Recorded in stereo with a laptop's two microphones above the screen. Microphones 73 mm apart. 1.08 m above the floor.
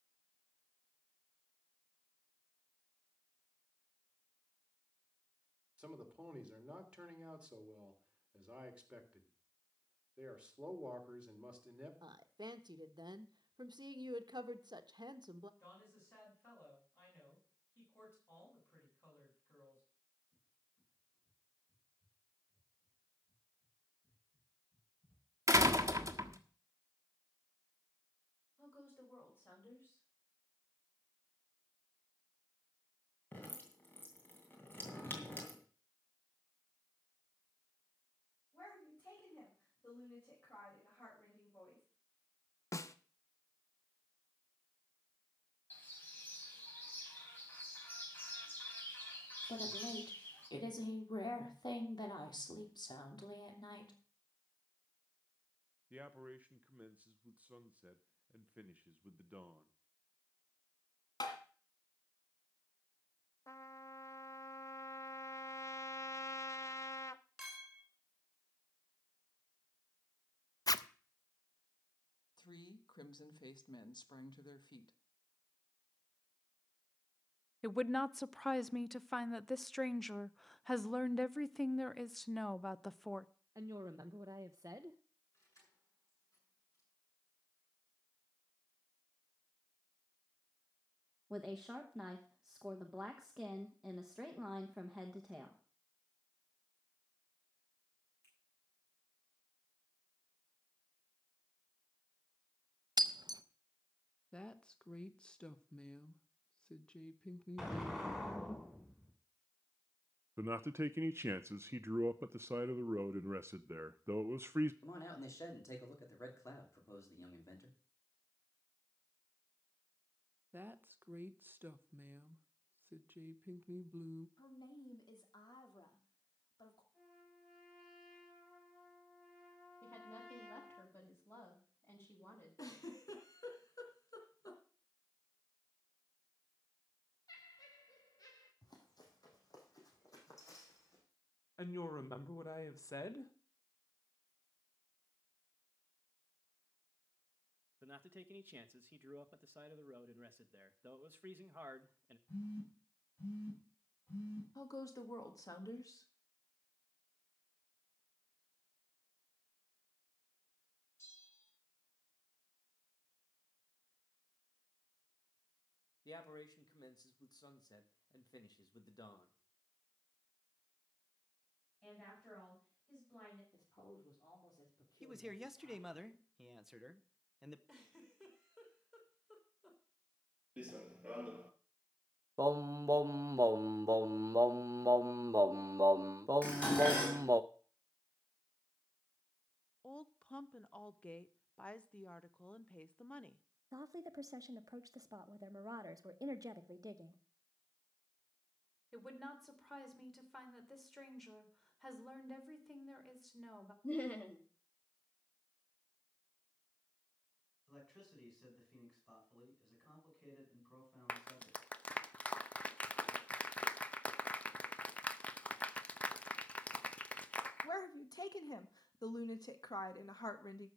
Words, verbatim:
Some of the ponies are not turning out so well as I expected. They are slow walkers and must inevitably... I fancied it then, from seeing you had covered such handsome black... Don is a sad fellow, I know. He courts all the pretty colored girls. How goes the world, Saunders? Where have you taken him? The lunatic cried in a heart-rending voice. But of late, it is a rare thing that I sleep soundly at night. The operation commences with sunset and finishes with the dawn. Three crimson-faced men sprang to their feet. It would not surprise me to find that this stranger has learned everything there is to know about the fort. And you'll remember what I have said? With a sharp knife, score the black skin in a straight line from head to tail. That's great stuff, ma'am, said J. Pinkney. But not to take any chances, he drew up at the side of the road and rested there, though it was freezing. Come on out in the shed and take a look at the red cloud, proposed the young inventor. That's great stuff, ma'am, said J. Pinkney Bloom. Her name is Ivra, but of course she had nothing left her but his love, and she wanted. And you'll remember what I have said? But not to take any chances, he drew up at the side of the road and rested there, though it was freezing hard, and... How goes the world, Saunders? The operation commences with sunset and finishes with the dawn. And after all, his blindness, his pose was almost as peculiar. He was here yesterday, Mother, he answered her. And the... Listen, random. Bom bom bom bom bom bom bom bom bom bom bom. Old Pump and Aldgate buys the article and pays the money. Softly the procession approached the spot where their marauders were energetically digging. It would not surprise me to find that this stranger has learned everything there is to know about... Electricity, said the Phoenix thoughtfully, is a complicated and profound subject. Where have you taken him? The lunatic cried in a heart-rending...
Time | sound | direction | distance
5.8 | a man speaking | 15° right (ahead or behind) | 3 m
12.0 | a woman speaking | 75° right (ahead or behind) | 1.1 m
15.6 | a woman speaking | 35° left (ahead or behind) | 8 m
20.3 | a cupboard door | 40° left (ahead or behind) | 8 m
25.5 | a door slam | 45° right (ahead or behind) | 1.4 m
28.6 | a woman speaking | 30° left (ahead or behind) | 6 m
33.3 | dripping | 30° left (ahead or behind) | 2.5 m
38.5 | a woman speaking | 30° left (ahead or behind) | 6 m
42.7 | a snare drum | 45° left (ahead or behind) | 0.8 m
45.7 | a bird | 25° left (ahead or behind) | 4 m
49.5 | a woman speaking | 85° left | 3 m
55.9 | a man speaking | 20° right (ahead or behind) | 0.5 m
61.2 | tapping | 65° left (ahead or behind) | 2.5 m
63.5 | a trumpet | 40° left (ahead or behind) | 0.5 m
67.4 | a clink | 5° right (ahead or behind) | 2.5 m
70.7 | a zipper | 60° left (ahead or behind) | 0.5 m
72.4 | a woman speaking | 85° left | 1.1 m
77.6 | a woman speaking | centre (ahead or behind) | 0.6 m
83.5 | a woman speaking | 45° right (ahead or behind) | 0.7 m
85.3 | keys jangling | 45° left (ahead or behind) | 8 m
91.3 | a woman speaking | 5° right (ahead or behind) | 1.0 m
98.2 | a finger snap | 35° left (ahead or behind) | 7 m
103.0 | breaking glass | 70° right (ahead or behind) | 0.5 m
104.3 | a woman speaking | 10° left (ahead or behind) | 0.9 m
107.6 | an explosion | centre (ahead or behind) | 3.5 m
110.4 | a man speaking | 35° right (ahead or behind) | 0.5 m
114.8 | a man speaking | 45° left (ahead or behind) | 2.5 m
120.5 | a woman speaking | 30° right (ahead or behind) | 0.7 m
124.4 | a woman speaking | 70° left (ahead or behind) | 2.5 m
126.9 | a trumpet | 15° left (ahead or behind) | 6.5 m
129.8 | a woman speaking | 25° left (ahead or behind) | 6 m
132.6 | a giggle | 55° left (ahead or behind) | 3 m
137.3 | laughter | 60° left (ahead or behind) | 1.6 m
138.6 | running footsteps | 70° left (ahead or behind) | 3.5 m
141.6 | a woman speaking | 50° left (ahead or behind) | 1.3 m
147.8 | a man speaking | 30° right (ahead or behind) | 1.3 m
152.3 | a phone buzzing | 30° left (ahead or behind) | 6 m
154.6 | a woman speaking | 55° left (ahead or behind) | 2.0 m
161.0 | a bell | 35° left (ahead or behind) | 5 m
166.1 | a man speaking | 65° left (ahead or behind) | 1.8 m
171.8 | a woman speaking | 15° left (ahead or behind) | 7 m
173.5 | a man speaking | 55° left (ahead or behind) | 3.5 m
175.0 | a man speaking | 5° right (ahead or behind) | 0.7 m
177.7 | a giggle | centre (ahead or behind) | 3 m
180.6 | running footsteps | 20° right (ahead or behind) | 1.2 m
182.4 | singing | 45° right (ahead or behind) | 0.6 m
186.4 | dishes clattering | 20° left (ahead or behind) | 4 m
189.8 | a woman speaking | 15° left (ahead or behind) | 0.7 m
193.7 | a woman speaking | 50° right (ahead or behind) | 0.9 m
198.9 | a woman speaking | centre (ahead or behind) | 3 m
203.8 | laughter | 20° left (ahead or behind) | 2 m
207.7 | a man speaking | 10° left (ahead or behind) | 6 m
211.1 | a clap | 20° left (ahead or behind) | 0.9 m
217.6 | a woman speaking | 60° left (ahead or behind) | 1.2 m